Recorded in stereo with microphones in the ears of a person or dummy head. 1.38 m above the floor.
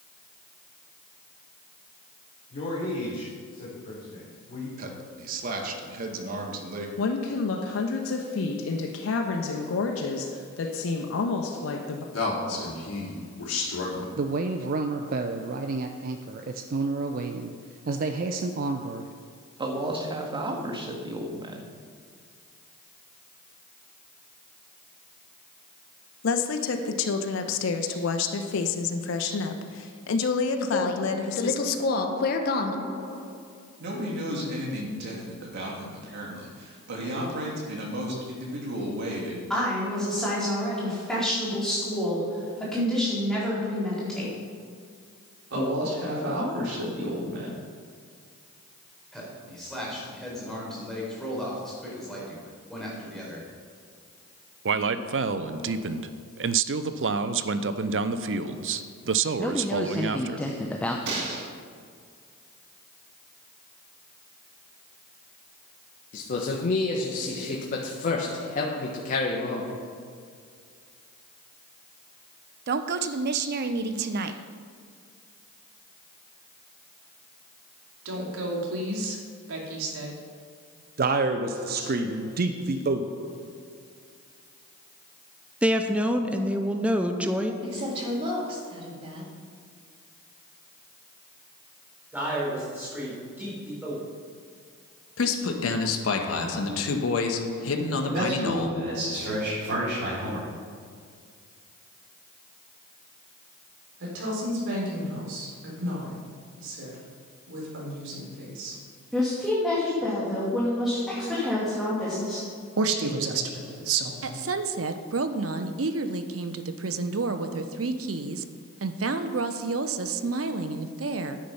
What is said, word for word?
Your age, said the prince. We he slashed heads and arms and legs. One can look hundreds of feet into caverns and gorges that seem almost like the Balance and he were struggling. The wave runner bow riding at anchor, its owner awaiting, as they hasten onward. A lost half hour, said the old man. Leslie took the children upstairs to wash their faces and freshen up, and Julia Cloud boy, led her sister. The little squaw, where gone? Nobody knows anything definite about him, apparently, but he operates in a most individual way. I was a sizar at a fashionable school, a condition never premeditated. A lost half hour, said the old man. He slashed heads and arms and legs, rolled off as quick as lightning, one after the other. Twilight fell and deepened, and still the plows went up and down the fields, the sowers following after. About Dispose of me as you see fit, but first help me to carry him over. Don't go to the missionary meeting tonight. Don't go, please, Becky said. Dire was the scream, deep the oath. They have known and they will know joy. Except her looks, that are bad. Dire was the scream, deep the oath. Chris put down his spyglass and the two boys, hidden on the piney knoll. This is fresh, furnished by Homer. At Telson's banking house, at nine, he said, with amusing face. Your Steve managed bad, though, one of the most expert hands in our business. Or Steve's estimate, so. At sunset, Brognon eagerly came to the prison door with her three keys and found Graciosa smiling and fair.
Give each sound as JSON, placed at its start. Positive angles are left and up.
{"t": 2.5, "sound": "a man speaking", "side_deg": 50, "distance_m": 4.0}
{"t": 4.8, "sound": "a man speaking", "side_deg": -55, "distance_m": 2.0}
{"t": 7.0, "sound": "a woman speaking", "side_deg": 80, "distance_m": 1.1}
{"t": 12.1, "sound": "a man speaking", "side_deg": 85, "distance_m": 4.0}
{"t": 14.2, "sound": "a man speaking", "side_deg": -55, "distance_m": 0.6}
{"t": 19.6, "sound": "a man speaking", "side_deg": -25, "distance_m": 1.7}
{"t": 26.2, "sound": "a woman speaking", "side_deg": 80, "distance_m": 1.2}
{"t": 30.6, "sound": "a woman speaking", "side_deg": 55, "distance_m": 1.4}
{"t": 33.8, "sound": "a man speaking", "side_deg": -55, "distance_m": 2.5}
{"t": 39.5, "sound": "a woman speaking", "side_deg": 10, "distance_m": 4.0}
{"t": 45.5, "sound": "a man speaking", "side_deg": -65, "distance_m": 4.0}
{"t": 49.1, "sound": "a man speaking", "side_deg": 10, "distance_m": 4.5}
{"t": 54.6, "sound": "a man speaking", "side_deg": -60, "distance_m": 0.6}
{"t": 59.4, "sound": "a man speaking", "side_deg": 15, "distance_m": 0.6}
{"t": 61.1, "sound": "a gunshot", "side_deg": -75, "distance_m": 2.5}
{"t": 66.1, "sound": "a man speaking", "side_deg": 45, "distance_m": 1.4}
{"t": 72.7, "sound": "a woman speaking", "side_deg": -50, "distance_m": 0.8}
{"t": 78.0, "sound": "a woman speaking", "side_deg": -80, "distance_m": 2.5}
{"t": 81.0, "sound": "a man speaking", "side_deg": -40, "distance_m": 0.6}
{"t": 85.6, "sound": "a woman speaking", "side_deg": -10, "distance_m": 0.6}
{"t": 87.6, "sound": "a woman speaking", "side_deg": -45, "distance_m": 2.5}
{"t": 92.1, "sound": "a man speaking", "side_deg": -5, "distance_m": 4.5}
{"t": 95.2, "sound": "a man speaking", "side_deg": 75, "distance_m": 1.7}
{"t": 98.0, "sound": "a man speaking", "side_deg": -50, "distance_m": 4.5}
{"t": 104.0, "sound": "a woman speaking", "side_deg": -65, "distance_m": 4.5}
{"t": 109.1, "sound": "a woman speaking", "side_deg": 10, "distance_m": 2.5}
{"t": 112.8, "sound": "a man speaking", "side_deg": -70, "distance_m": 1.5}
{"t": 114.2, "sound": "a woman speaking", "side_deg": -70, "distance_m": 0.9}